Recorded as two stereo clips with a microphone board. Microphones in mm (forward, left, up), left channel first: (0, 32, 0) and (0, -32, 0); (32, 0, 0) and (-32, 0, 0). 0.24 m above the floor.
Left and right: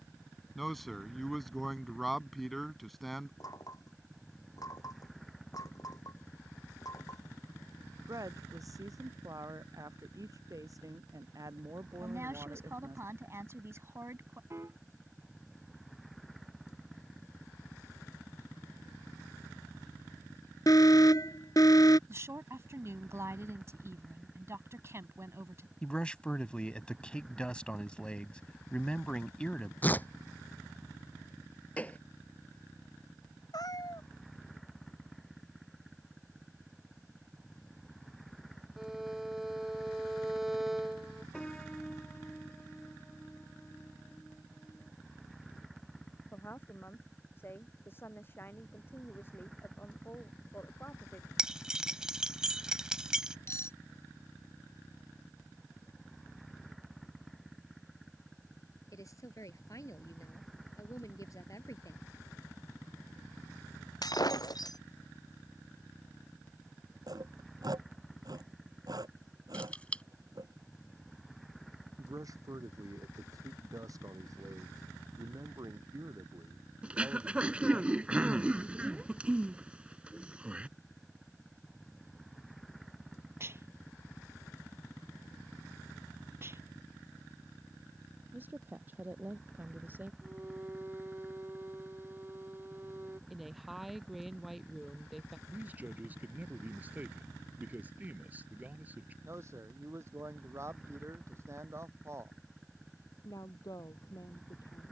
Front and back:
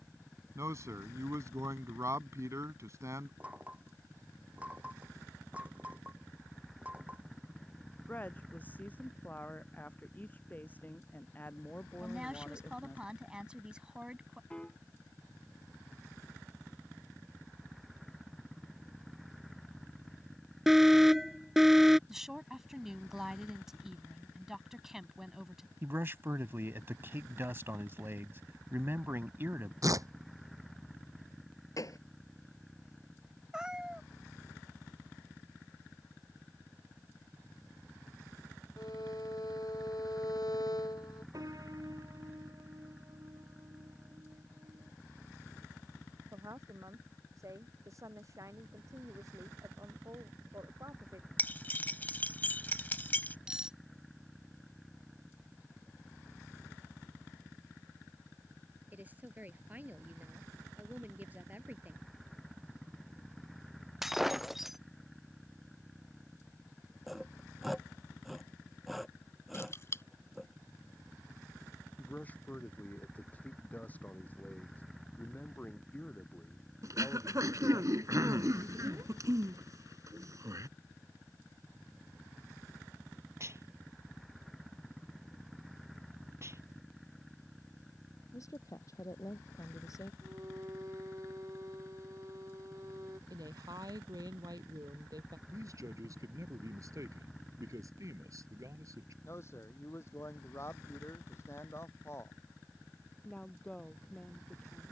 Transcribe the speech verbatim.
No, sir. You was going to rob Peter to stand... Bread with seasoned flour after each basting and add more boiling well, now water. Now she was called upon to answer these hard questions. The short afternoon glided into evening, and Doctor Kemp went over to... He brushed furtively at the caked dust on his legs, remembering irritably... Half the month, say, the sun is shining continuously upon all or a part of it. It is so very final, you know. A woman gives up everything. He brushed furtively at the caked dust on his legs, remembering irritably Mister Ketch had at length come to the same... In a high gray and white room, they found... These judges could never be mistaken, because Themis, the goddess of... No, sir. You was going to rob Peter to stand off Paul. Now go, commanded the Count.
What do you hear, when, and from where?
0.6 s a man speaking: 175° left
3.4 s knocking: 110° left
8.1 s a woman speaking: 65° right
12.0 s a woman speaking: 110° right
14.5 s a piano: 70° right
20.7 s an alarm: 95° left
22.1 s a woman speaking: 100° right
25.8 s a man speaking: 155° left
29.8 s tearing paper: 150° left
31.8 s a gunshot: 20° left
33.5 s a cat meowing: 100° left
38.8 s a violin: 5° right
41.3 s a piano: 165° left
46.3 s a woman speaking: 145° left
51.4 s keys jangling: 25° right
53.5 s cutlery clinking: 105° left
58.9 s a woman speaking: 120° left
64.0 s breaking glass: 95° left
67.1 s sawing: 95° right
69.5 s keys jangling: 25° left
72.0 s a man speaking: 65° right
76.8 s throat clearing: 160° right
83.4 s dishes clattering: 140° right
88.3 s a woman speaking: 30° right
90.2 s a violin: 145° right
93.3 s a woman speaking: straight behind
95.5 s a man speaking: 155° right
99.2 s a man speaking: 45° right
103.2 s a woman speaking: 75° left